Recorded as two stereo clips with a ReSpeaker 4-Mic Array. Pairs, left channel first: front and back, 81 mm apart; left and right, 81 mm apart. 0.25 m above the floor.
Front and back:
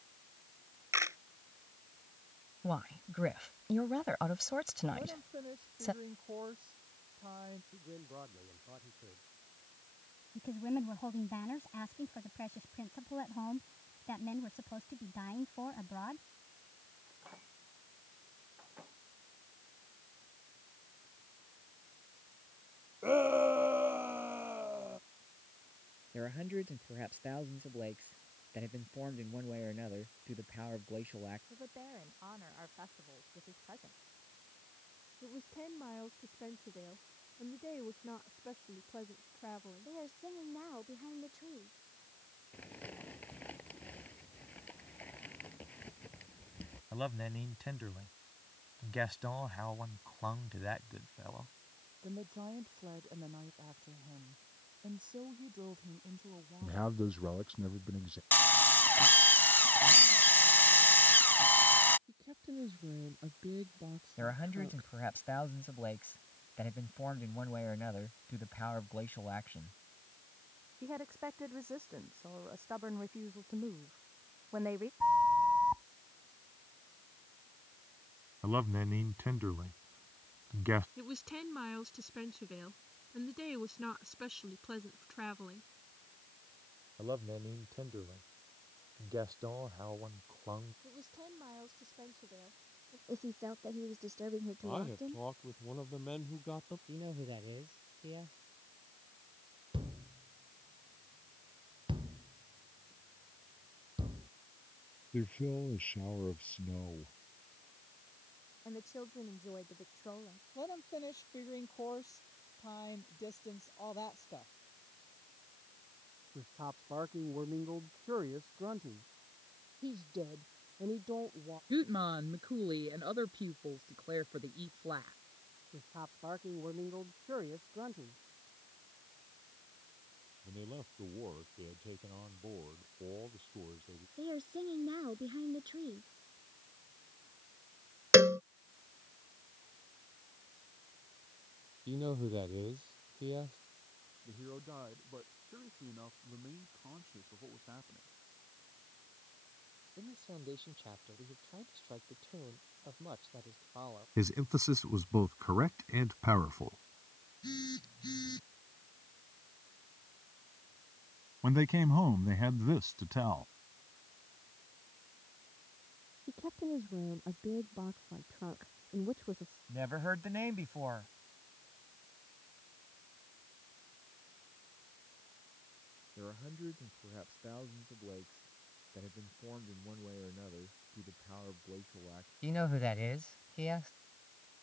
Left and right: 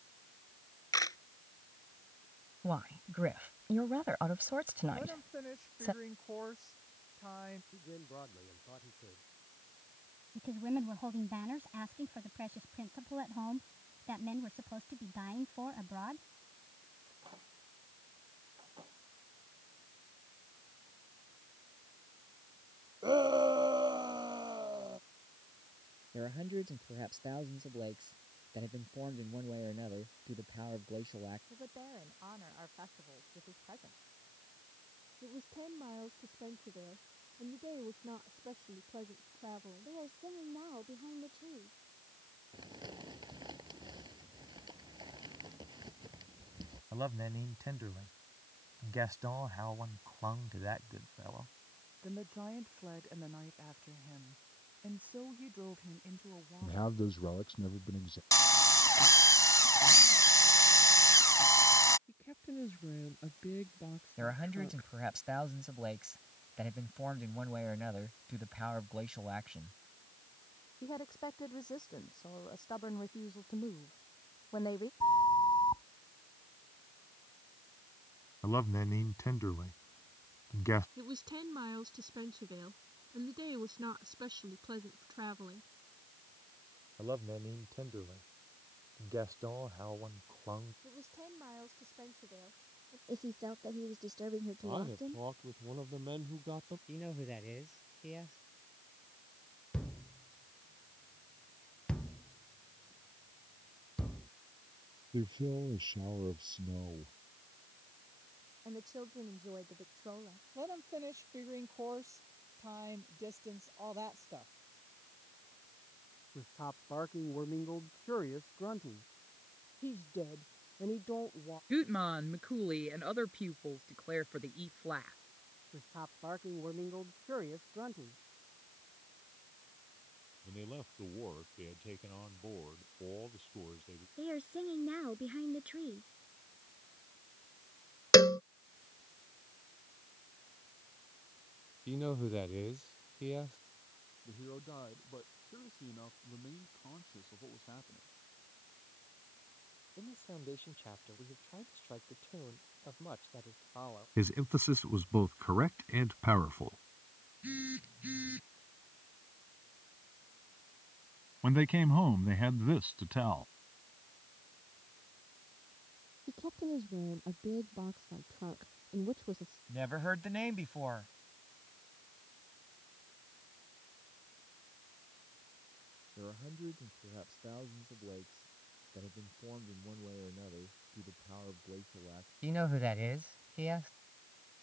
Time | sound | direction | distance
0.9 | a camera shutter | 130° left | ?
2.6 | a woman speaking | 100° right | ?
4.9 | a woman speaking | 175° right | ?
7.7 | a man speaking | 135° left | ?
10.3 | a woman speaking | 40° right | ?
17.1 | a microwave | 105° right | ?
23.0 | a shout | 115° right | ?
26.1 | a man speaking | 110° right | ?
31.5 | a woman speaking | 125° right | ?
35.2 | a woman speaking | 75° right | ?
39.9 | a woman speaking | 90° right | ?
42.5 | crumpling | 70° right | ?
46.9 | a man speaking | 90° right | ?
52.0 | a woman speaking | 160° right | ?
56.6 | a man speaking | 105° left | ?
58.3 | a drill | 60° left | ?
62.1 | a woman speaking | 155° left | ?
64.2 | a man speaking | 20° right | ?
70.8 | a woman speaking | 120° left | ?
75.0 | a flute | 105° left | ?
78.4 | a man speaking | 125° left | ?
81.0 | a woman speaking | 95° right | ?
87.0 | a man speaking | 135° right | ?
90.8 | a woman speaking | 145° right | ?
93.1 | a woman speaking | 130° right | ?
94.6 | a man speaking | 80° right | ?
96.9 | a man speaking | 175° right | ?
99.7 | a thud | 170° left | ?
105.1 | a man speaking | 70° right | ?
108.7 | a woman speaking | 50° right | ?
110.5 | a woman speaking | 40° right | ?
116.3 | a man speaking | 145° left | ?
119.8 | a woman speaking | 155° left | ?
121.7 | a woman speaking | 170° right | ?
125.7 | a man speaking | 145° right | ?
130.4 | a man speaking | straight behind | ?
134.2 | a woman speaking | 165° right | ?
138.1 | a cowbell | 130° left | ?
141.9 | a man speaking | 175° right | ?
144.2 | a man speaking | 120° left | ?
150.0 | a man speaking | 155° left | ?
154.2 | a man speaking | 145° right | ?
157.4 | a phone buzzing | 20° right | ?
161.4 | a man speaking | 155° right | ?
166.3 | a woman speaking | 110° right | ?
169.7 | a man speaking | 160° right | ?
176.2 | a man speaking | 105° right | ?
182.4 | a man speaking | 55° right | ?